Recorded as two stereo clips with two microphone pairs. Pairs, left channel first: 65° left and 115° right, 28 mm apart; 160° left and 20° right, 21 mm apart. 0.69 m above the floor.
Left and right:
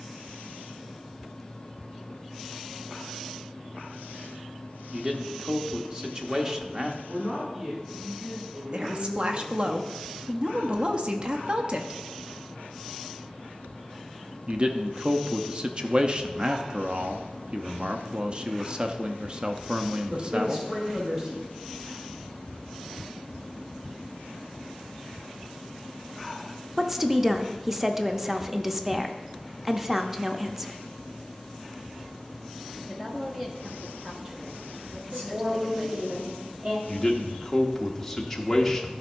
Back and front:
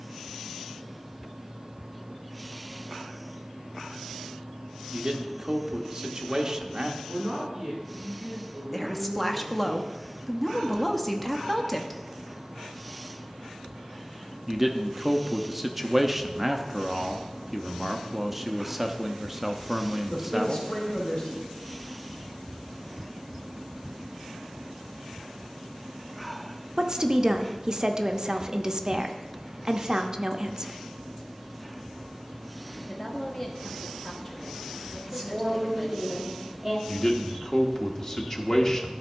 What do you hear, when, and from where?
4.9 s a man speaking: 65° right, 0.8 m
7.1 s a man speaking: 50° right, 2 m
8.7 s a woman speaking: 120° right, 0.6 m
14.5 s a man speaking: 95° right, 0.5 m
20.1 s a man speaking: straight behind, 1.8 m
26.8 s a woman speaking: 40° right, 0.6 m
32.9 s a woman speaking: 170° right, 1.2 m
35.1 s a woman speaking: 100° right, 3 m
36.9 s a man speaking: 145° left, 0.9 m